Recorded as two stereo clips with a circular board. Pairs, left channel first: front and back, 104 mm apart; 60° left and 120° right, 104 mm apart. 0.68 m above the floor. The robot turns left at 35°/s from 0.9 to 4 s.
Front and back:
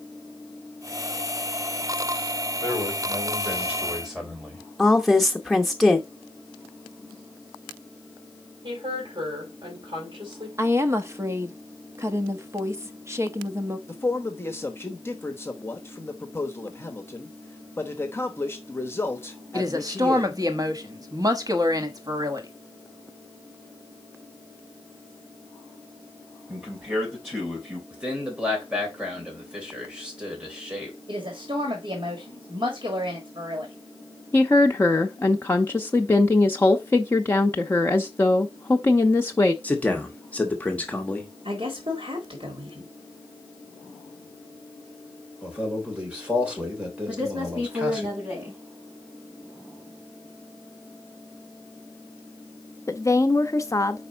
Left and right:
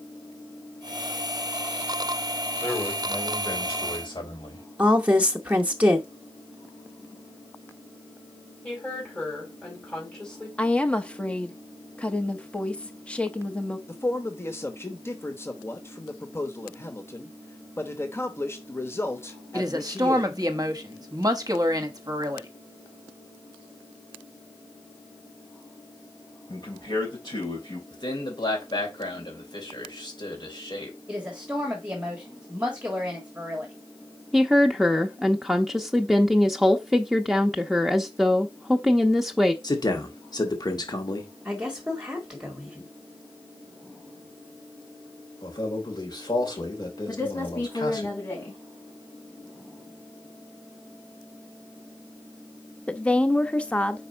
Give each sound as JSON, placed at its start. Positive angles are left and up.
{"t": 2.6, "sound": "a man speaking", "azimuth_deg": 145, "distance_m": 3.5}
{"t": 4.8, "sound": "a woman speaking", "azimuth_deg": -85, "distance_m": 0.9}
{"t": 8.6, "sound": "a woman speaking", "azimuth_deg": 145, "distance_m": 4.0}
{"t": 10.6, "sound": "a woman speaking", "azimuth_deg": 135, "distance_m": 0.9}
{"t": 13.9, "sound": "a man speaking", "azimuth_deg": 30, "distance_m": 1.0}
{"t": 19.5, "sound": "a woman speaking", "azimuth_deg": -150, "distance_m": 1.1}
{"t": 26.5, "sound": "a man speaking", "azimuth_deg": 110, "distance_m": 3.5}
{"t": 27.9, "sound": "a man speaking", "azimuth_deg": 100, "distance_m": 3.0}
{"t": 31.1, "sound": "a woman speaking", "azimuth_deg": 165, "distance_m": 1.7}
{"t": 34.3, "sound": "a woman speaking", "azimuth_deg": -40, "distance_m": 0.6}
{"t": 39.6, "sound": "a man speaking", "azimuth_deg": 65, "distance_m": 1.3}
{"t": 41.5, "sound": "a woman speaking", "azimuth_deg": 160, "distance_m": 2.0}
{"t": 45.4, "sound": "a man speaking", "azimuth_deg": 105, "distance_m": 3.5}
{"t": 47.1, "sound": "a woman speaking", "azimuth_deg": 125, "distance_m": 4.0}
{"t": 52.9, "sound": "a woman speaking", "azimuth_deg": -10, "distance_m": 0.6}